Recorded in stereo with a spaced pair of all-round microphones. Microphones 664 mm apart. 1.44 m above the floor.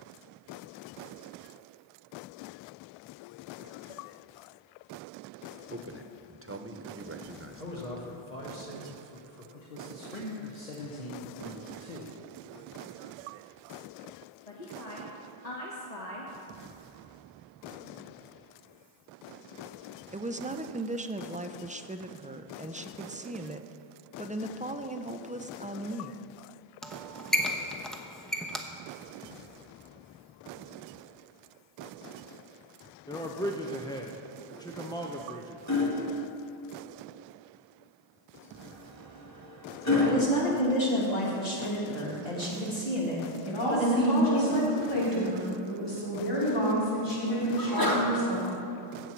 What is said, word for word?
Open it. Tell me if you recognize it. I was offered five cents for, for was the spring seventeen twenty-two. But he spied. I spied. It was not a condition of life which fitted her, and she could see in it, but an appalling and hopeless ennui. There are bridges ahead. Chickamauga bridges. It was not a condition of life which fitted her, and she could see in it. It all seemed just like the play to her. It was so very long since she had been shot herself.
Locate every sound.
5.7 s a man speaking: 20° right (ahead or behind), 0.8 m
7.6 s a man speaking: 75° left (ahead or behind), 2 m
9.5 s a man speaking: 80° left, 1.4 m
14.5 s a woman speaking: 70° left (ahead or behind), 1.3 m
20.1 s a woman speaking: 10° right (ahead or behind), 0.5 m
26.8 s a squeak: centre (ahead or behind), 0.8 m
33.1 s a man speaking: 5° left (ahead or behind), 0.6 m
35.7 s hammering: 25° left (ahead or behind), 1.4 m
40.0 s a woman speaking: 80° left, 3 m
43.5 s a woman speaking: 40° left (ahead or behind), 3.5 m
47.5 s a sneeze: 30° left (ahead or behind), 1.9 m